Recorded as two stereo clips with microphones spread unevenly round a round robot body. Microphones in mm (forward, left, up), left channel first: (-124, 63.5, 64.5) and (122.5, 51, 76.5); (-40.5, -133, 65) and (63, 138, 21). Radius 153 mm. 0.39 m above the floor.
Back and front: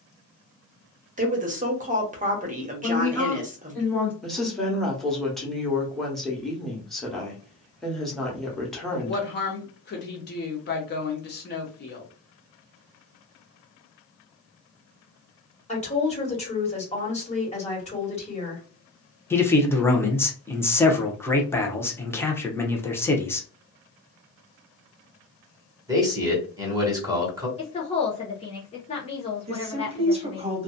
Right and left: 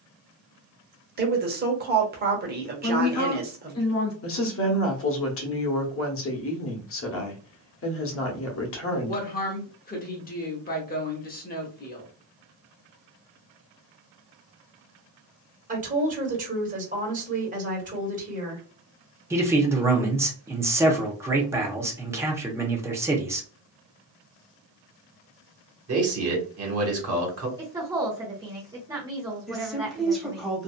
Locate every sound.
1.2 s a woman speaking: 45° left, 1.1 m
2.8 s a woman speaking: 110° right, 1.6 m
4.2 s a woman speaking: 100° right, 1.0 m
8.9 s a woman speaking: 170° right, 1.0 m
15.7 s a woman speaking: 120° left, 1.7 m
19.3 s a man speaking: 115° left, 0.8 m
25.9 s a man speaking: 75° left, 1.5 m
27.6 s a woman speaking: 130° left, 1.0 m
29.5 s a woman speaking: 5° left, 1.2 m